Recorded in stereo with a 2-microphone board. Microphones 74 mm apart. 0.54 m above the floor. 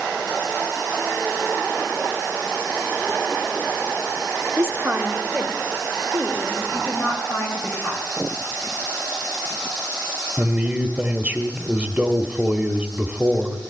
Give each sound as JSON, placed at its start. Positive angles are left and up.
{"t": 4.6, "sound": "a woman speaking", "side_deg": -30, "distance_m": 0.8}
{"t": 6.7, "sound": "a woman speaking", "side_deg": 40, "distance_m": 3.0}
{"t": 10.4, "sound": "a man speaking", "side_deg": -5, "distance_m": 1.0}